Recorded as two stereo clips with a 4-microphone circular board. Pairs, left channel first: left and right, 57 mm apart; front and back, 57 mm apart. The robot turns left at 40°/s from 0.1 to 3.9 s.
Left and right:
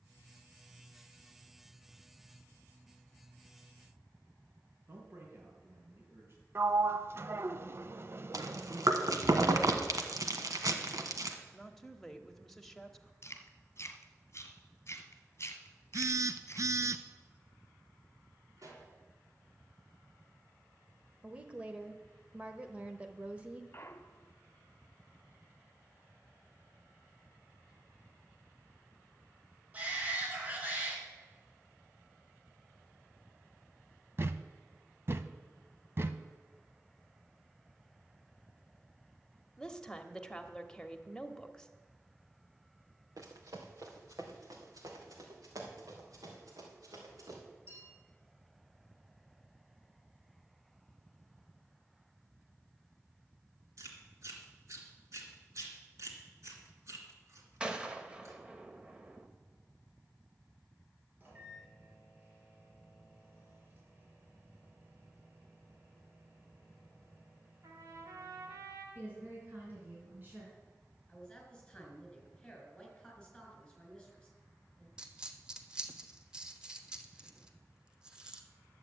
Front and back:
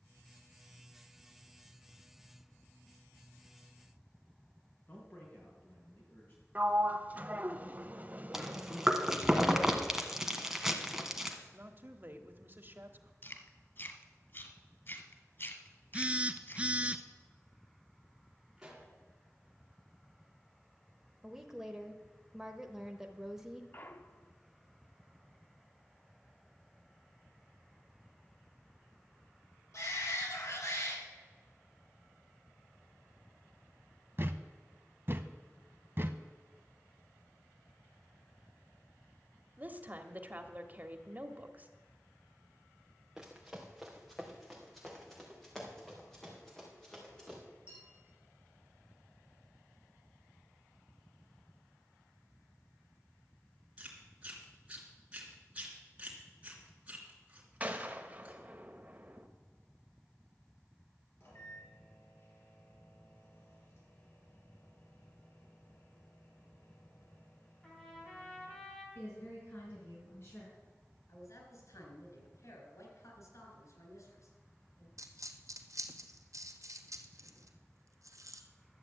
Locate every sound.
4.9 s a man speaking: 55° right, 2.5 m
6.5 s a sliding door: 125° right, 0.6 m
8.3 s chewing: 100° right, 1.3 m
11.5 s a woman speaking: 170° left, 1.2 m
13.2 s chewing: 45° left, 1.3 m
15.9 s a phone buzzing: 115° right, 0.6 m
18.6 s a pop: 100° right, 4 m
21.2 s a woman speaking: 110° right, 0.9 m
23.7 s a clunk: 45° left, 0.8 m
29.7 s a shout: 30° right, 3.5 m
34.2 s a thud: 135° right, 0.7 m
39.6 s a woman speaking: 155° left, 1.1 m
43.2 s running footsteps: 100° right, 2 m; by 47.4 s 80° right, 6 m
47.7 s a bell: 45° right, 6 m
53.8 s chewing: 115° right, 2.5 m
57.6 s a gunshot: 150° right, 1.1 m
61.2 s a microwave: 35° right, 4.5 m
67.6 s a trumpet: 75° right, 3 m
69.0 s a woman speaking: 35° right, 3.5 m
71.1 s a man speaking: 10° left, 4.5 m
75.0 s a dropped coin: 165° right, 1.2 m